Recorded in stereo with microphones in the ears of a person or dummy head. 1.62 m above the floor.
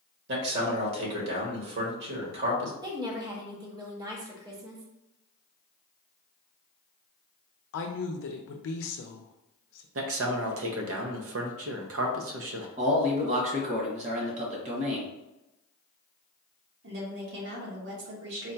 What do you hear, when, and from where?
0.3 s a man speaking: 60° right (ahead or behind), 1.4 m
2.8 s a woman speaking: 20° right (ahead or behind), 0.6 m
7.7 s a woman speaking: 65° left (ahead or behind), 0.6 m
9.9 s a man speaking: 65° right (ahead or behind), 0.6 m
12.8 s a man speaking: 40° right (ahead or behind), 1.3 m
16.8 s a woman speaking: 70° right (ahead or behind), 1.3 m